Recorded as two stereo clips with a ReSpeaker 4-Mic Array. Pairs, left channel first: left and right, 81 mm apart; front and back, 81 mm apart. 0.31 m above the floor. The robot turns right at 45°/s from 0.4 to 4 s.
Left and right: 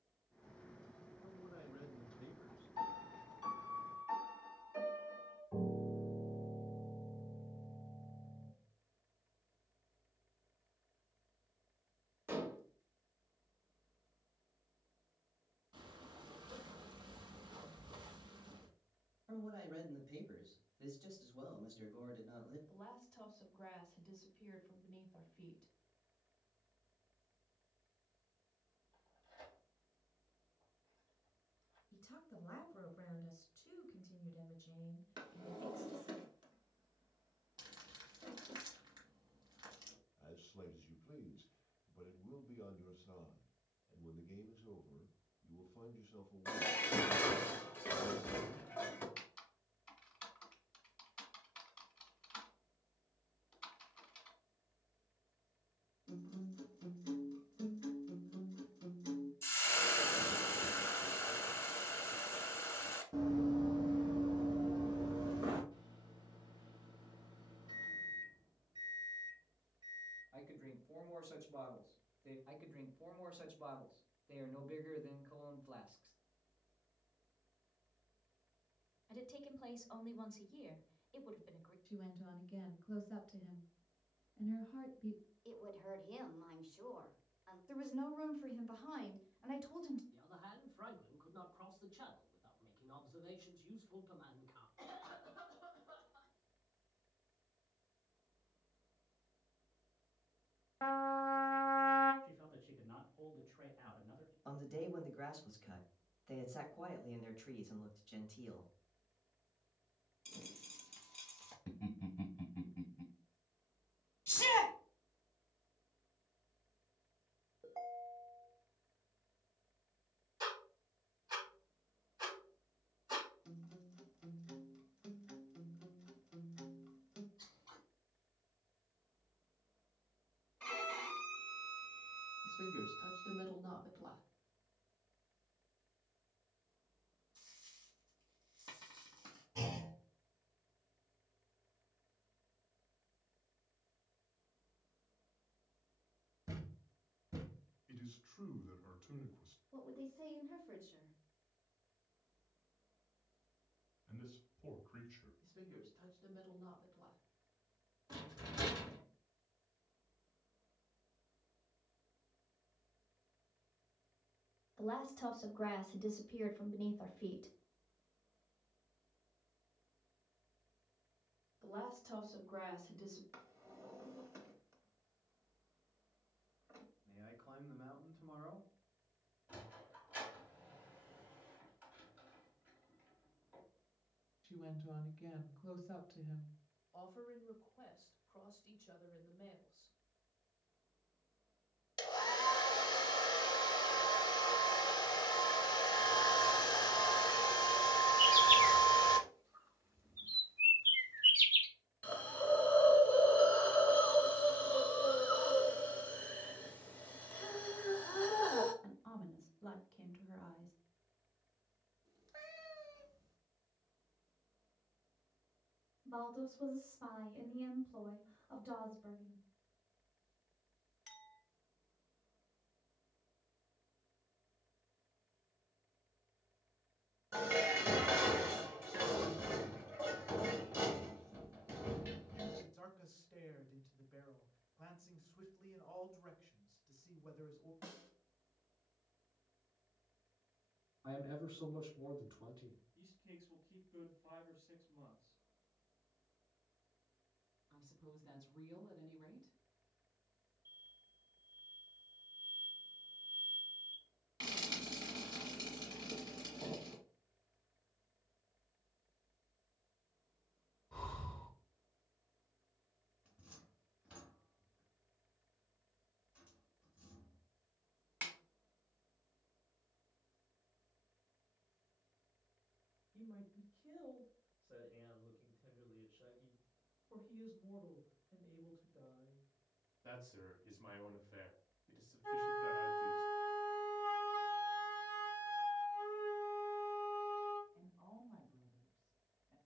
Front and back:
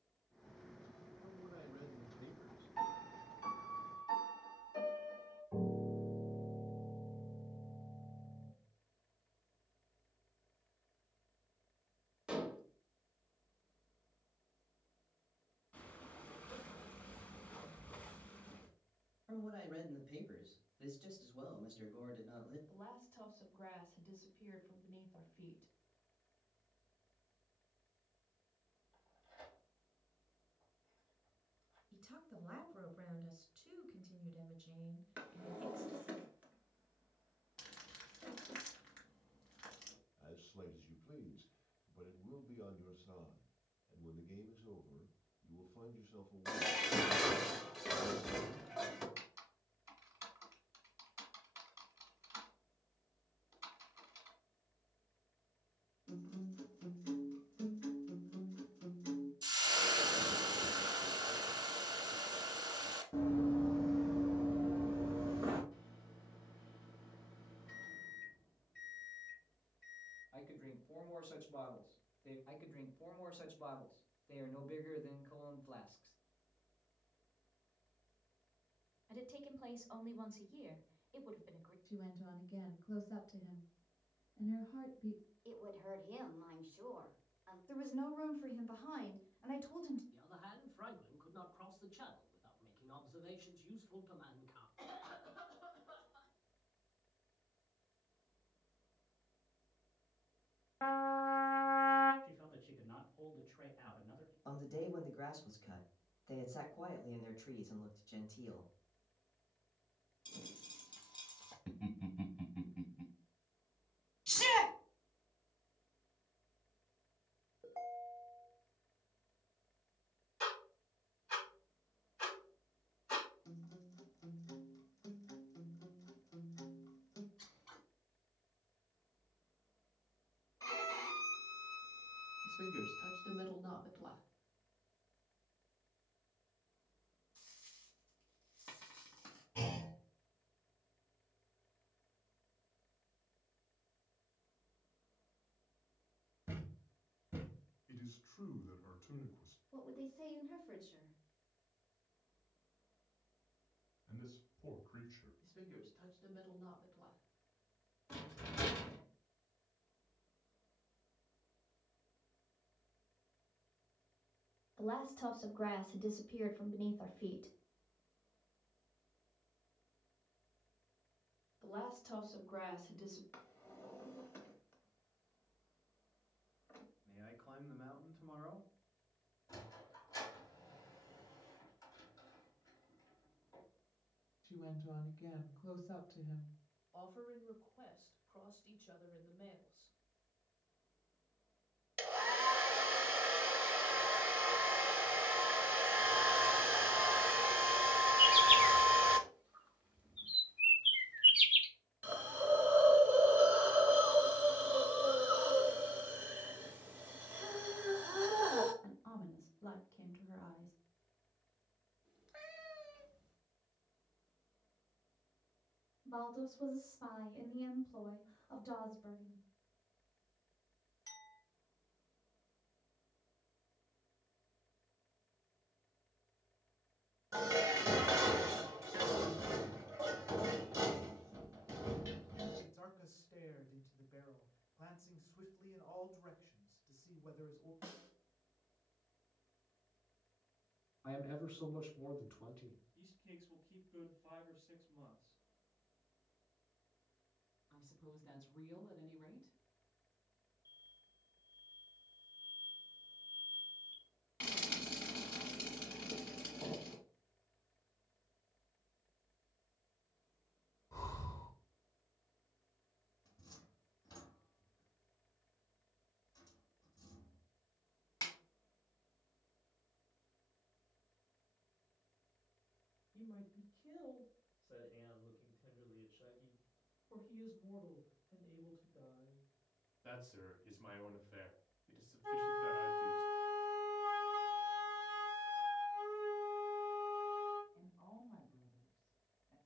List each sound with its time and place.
1.2 s a man speaking: 135° left, 2 m; by 2.7 s 160° right, 2 m
2.8 s a piano: 90° right, 1.6 m; by 5.4 s 30° right, 1.6 m
5.5 s a piano: 165° left, 1.3 m
12.3 s dishes clattering: 115° right, 0.6 m
15.7 s breathing: 70° right, 0.6 m
19.3 s a man speaking: 105° right, 1.2 m
22.7 s a woman speaking: 20° left, 1.3 m
28.9 s tearing paper: 100° right, 2.5 m
31.9 s a woman speaking: 115° left, 1.5 m
35.2 s a drawer: 110° right, 1.2 m
37.6 s crumpling: 80° right, 1.3 m
40.2 s a man speaking: 45° left, 1.0 m
46.5 s dishes clattering: 95° left, 0.6 m
49.2 s typing on a keyboard: 160° left, 1.0 m
56.1 s a guitar: 115° right, 2.0 m
59.4 s frying: 150° left, 0.6 m
63.1 s running footsteps: 55° right, 0.7 m; by 65.6 s 130° right, 1.3 m
65.7 s a microwave: 85° right, 2.5 m
70.3 s a man speaking: 60° right, 1.6 m
72.5 s a man speaking: 40° right, 0.9 m
79.1 s a woman speaking: straight behind, 1.0 m
81.8 s a woman speaking: 5° left, 1.7 m
85.5 s a woman speaking: 165° right, 0.9 m
87.7 s a woman speaking: 25° right, 1.1 m
90.1 s a man speaking: 85° right, 2.5 m
94.8 s a cough: 90° right, 2 m
100.8 s a trumpet: 50° left, 0.7 m
102.2 s a man speaking: 55° right, 1.9 m
104.5 s a man speaking: straight ahead, 1.3 m
110.2 s a dropped coin: 5° left, 1.1 m
111.7 s laughter: 120° left, 1.1 m
114.3 s a shout: 80° left, 1.0 m
117.6 s a ringtone: 135° right, 0.7 m
120.4 s ticking: 75° right, 1.9 m
123.5 s a guitar: 15° right, 0.7 m
127.4 s scissors: 85° right, 2.5 m
130.6 s a violin: 15° left, 1.3 m
132.4 s a woman speaking: 105° right, 1.3 m
137.3 s a dropped coin: 70° right, 1.3 m
139.6 s a clunk: 65° right, 2 m
146.5 s a thud: 125° right, 0.6 m
147.9 s a man speaking: 20° right, 1.0 m
149.7 s a woman speaking: 75° right, 1.2 m
154.1 s a man speaking: 10° right, 1.9 m
155.4 s a woman speaking: 90° right, 1.6 m
158.1 s a rattle: 80° right, 2.5 m
164.8 s a woman speaking: 45° left, 0.9 m
171.6 s a woman speaking: 85° right, 1.4 m
173.3 s a drawer: 50° right, 1.0 m
177.1 s a man speaking: 95° right, 1.3 m
179.5 s a sliding door: 25° right, 1.6 m
184.4 s a woman speaking: straight ahead, 1.2 m
186.9 s a woman speaking: 35° left, 1.1 m
192.0 s a hair dryer: 115° left, 0.7 m
198.2 s a bird: 120° right, 1.1 m
202.0 s a hiss: 140° left, 0.7 m
208.8 s a woman speaking: 5° left, 1.3 m
212.1 s a cat meowing: 105° right, 0.8 m
216.1 s a woman speaking: 35° right, 1.7 m
221.1 s a clink: straight ahead, 1.2 m
227.3 s dishes clattering: 140° right, 0.9 m
232.7 s a man speaking: 10° left, 1.2 m
237.8 s a snare drum: 135° right, 1.0 m
241.0 s a man speaking: 75° right, 2.5 m
242.9 s a man speaking: 130° right, 2.5 m
247.7 s a woman speaking: 60° right, 2.5 m
250.7 s an explosion: 45° right, 1.4 m
254.4 s frying: 70° right, 2.5 m
260.9 s breathing: 15° left, 0.7 m
263.2 s a cupboard door: 20° right, 1.4 m
268.2 s a snare drum: 25° right, 1.3 m
273.1 s a man speaking: 35° right, 1.2 m
280.0 s a man speaking: 110° right, 2 m
282.2 s a flute: 150° left, 0.8 m
287.7 s a woman speaking: 50° right, 1.4 m